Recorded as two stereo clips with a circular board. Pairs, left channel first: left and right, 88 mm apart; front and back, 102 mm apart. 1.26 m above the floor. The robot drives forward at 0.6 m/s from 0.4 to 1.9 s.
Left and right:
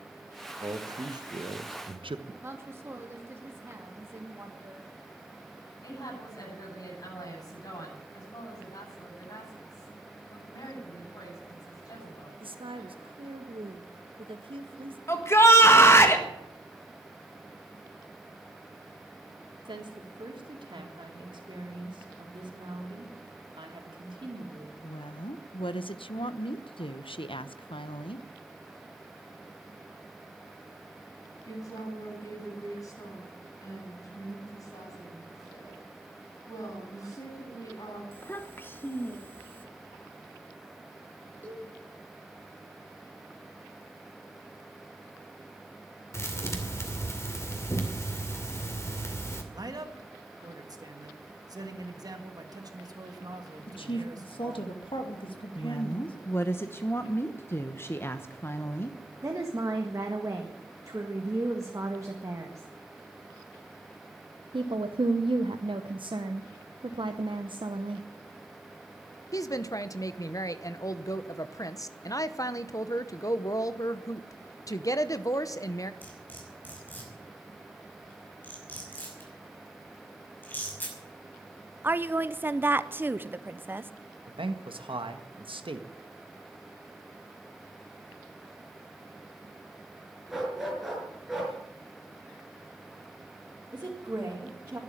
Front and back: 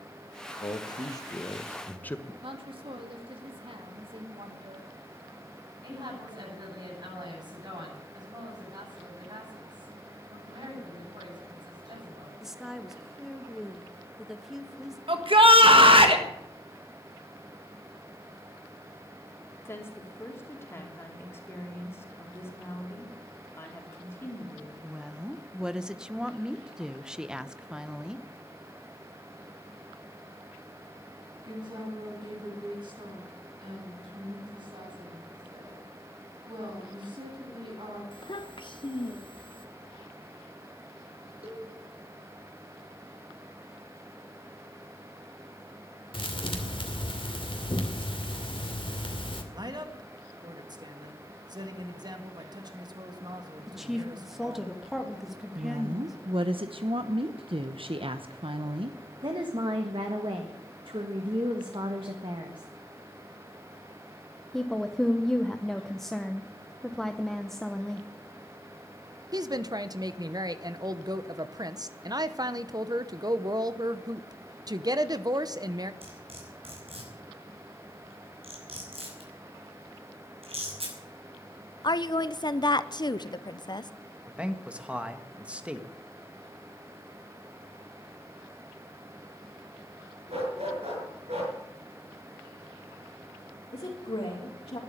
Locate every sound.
0.6 s a man speaking: 45° right, 1.5 m; by 2.3 s 75° right, 1.0 m
2.4 s a woman speaking: 150° right, 2.5 m
5.8 s a woman speaking: 130° left, 10 m
12.4 s a woman speaking: 95° right, 1.5 m
15.1 s a shout: 150° left, 1.6 m
19.6 s a woman speaking: 65° right, 3 m
24.8 s a woman speaking: 95° left, 0.8 m
31.4 s a woman speaking: 140° left, 10 m
38.1 s a child speaking: 25° left, 1.2 m
41.4 s a cowbell: 160° left, 5.5 m
46.1 s a thud: 30° left, 2.5 m
49.5 s a man speaking: 135° right, 1.6 m
53.7 s a woman speaking: 90° left, 2 m
55.5 s a woman speaking: 150° left, 0.9 m
59.2 s a woman speaking: 145° right, 1.7 m
64.5 s a woman speaking: 85° right, 0.9 m
69.3 s a woman speaking: 135° left, 0.9 m
76.0 s cutlery clinking: 160° left, 5.5 m
81.8 s a woman speaking: 30° right, 0.7 m
84.3 s a man speaking: 100° right, 1.4 m
90.3 s a dog barking: 175° right, 6 m
93.7 s a woman speaking: 30° right, 3.5 m